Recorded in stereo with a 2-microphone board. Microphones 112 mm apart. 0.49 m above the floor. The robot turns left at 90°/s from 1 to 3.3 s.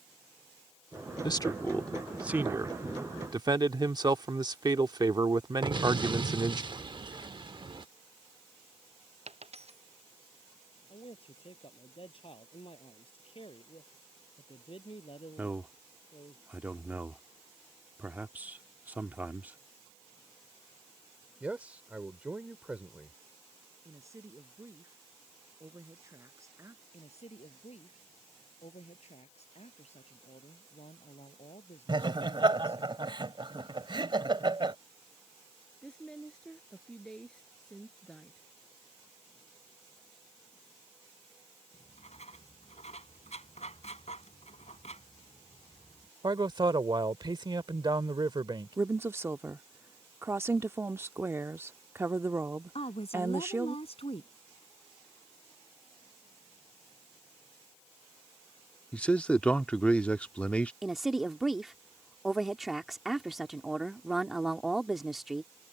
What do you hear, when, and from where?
1.2 s a man speaking: 75° left; by 6.6 s 110° right
5.6 s an explosion: 40° right (ahead or behind)
9.3 s a dropped coin: 60° right (ahead or behind)
10.9 s a man speaking: 50° left (ahead or behind)
15.4 s a man speaking: 15° right (ahead or behind)
21.4 s a man speaking: 10° right (ahead or behind)
23.9 s a woman speaking: 25° right (ahead or behind)
26.9 s a woman speaking: 65° left (ahead or behind)
31.9 s laughter: 40° right (ahead or behind)
35.8 s a woman speaking: 5° left (ahead or behind)
41.7 s writing: 70° left (ahead or behind)
46.2 s a man speaking: 40° right (ahead or behind)
48.8 s a woman speaking: 20° right (ahead or behind)
52.8 s a woman speaking: 55° left (ahead or behind)
58.9 s a man speaking: 10° left (ahead or behind)
60.8 s a woman speaking: centre (ahead or behind)